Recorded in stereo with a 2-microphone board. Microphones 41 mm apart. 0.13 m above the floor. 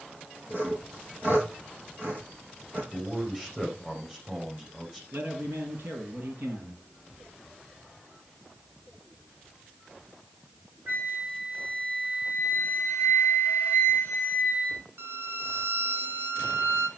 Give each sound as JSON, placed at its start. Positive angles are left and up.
{"t": 0.5, "sound": "sawing", "side_deg": -65, "distance_m": 5.5}
{"t": 2.9, "sound": "a man speaking", "side_deg": -15, "distance_m": 6.0}
{"t": 5.1, "sound": "a man speaking", "side_deg": -55, "distance_m": 3.5}
{"t": 10.9, "sound": "a flute", "side_deg": -45, "distance_m": 9.0}
{"t": 15.0, "sound": "a violin", "side_deg": -70, "distance_m": 1.1}